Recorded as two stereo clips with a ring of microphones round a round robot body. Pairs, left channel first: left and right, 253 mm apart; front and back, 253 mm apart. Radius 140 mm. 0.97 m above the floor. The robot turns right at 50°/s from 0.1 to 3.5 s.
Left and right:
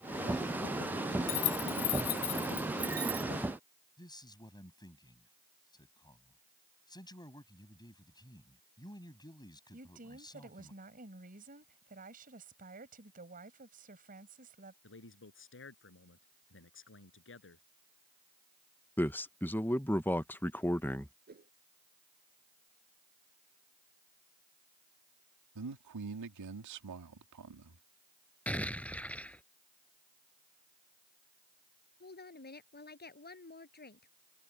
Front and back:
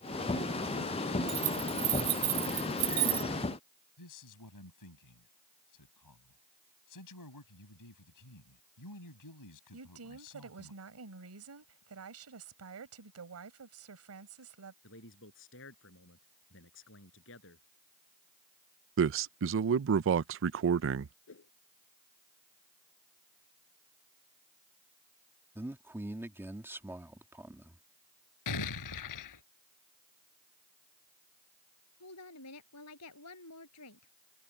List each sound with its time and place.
1.3 s keys jangling: 110° left; by 3.3 s 155° right
4.0 s a man speaking: 15° left
9.7 s a woman speaking: 155° right
14.8 s a man speaking: 50° left
19.0 s a man speaking: 170° left
21.3 s a whoosh: 35° right
25.6 s a man speaking: 100° right
28.5 s an explosion: 5° left
32.0 s a woman speaking: 40° left